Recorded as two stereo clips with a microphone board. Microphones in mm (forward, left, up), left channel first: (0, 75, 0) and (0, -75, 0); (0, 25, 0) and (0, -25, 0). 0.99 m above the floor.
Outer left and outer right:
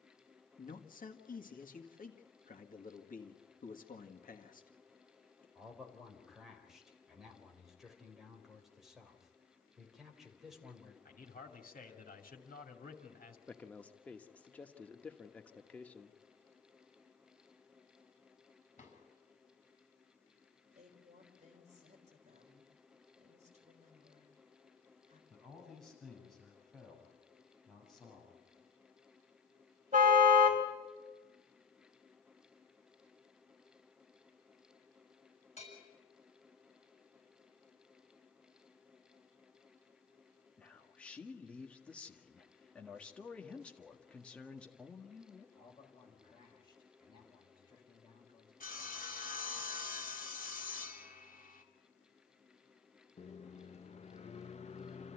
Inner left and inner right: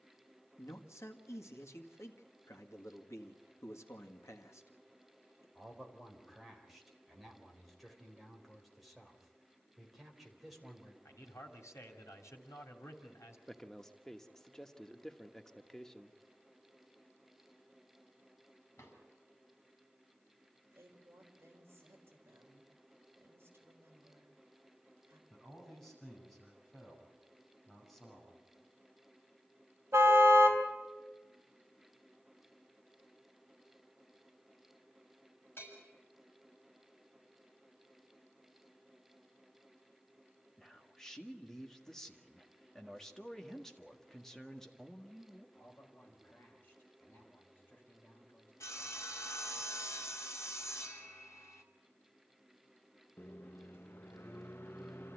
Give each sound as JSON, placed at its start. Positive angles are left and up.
{"t": 0.6, "sound": "a man speaking", "side_deg": 65, "distance_m": 1.9}
{"t": 5.5, "sound": "a man speaking", "side_deg": 0, "distance_m": 3.5}
{"t": 11.1, "sound": "a man speaking", "side_deg": 75, "distance_m": 2.5}
{"t": 13.5, "sound": "a man speaking", "side_deg": 10, "distance_m": 1.3}
{"t": 18.8, "sound": "a drawer", "side_deg": 50, "distance_m": 5.0}
{"t": 20.7, "sound": "a woman speaking", "side_deg": -50, "distance_m": 3.5}
{"t": 25.3, "sound": "a man speaking", "side_deg": 0, "distance_m": 8.0}
{"t": 29.9, "sound": "a car horn", "side_deg": -55, "distance_m": 3.5}
{"t": 35.6, "sound": "a bell", "side_deg": 45, "distance_m": 7.0}
{"t": 40.6, "sound": "a man speaking", "side_deg": 5, "distance_m": 1.8}
{"t": 45.5, "sound": "a man speaking", "side_deg": 30, "distance_m": 4.5}
{"t": 48.6, "sound": "sawing", "side_deg": 65, "distance_m": 3.0}
{"t": 53.2, "sound": "a microwave", "side_deg": 45, "distance_m": 0.8}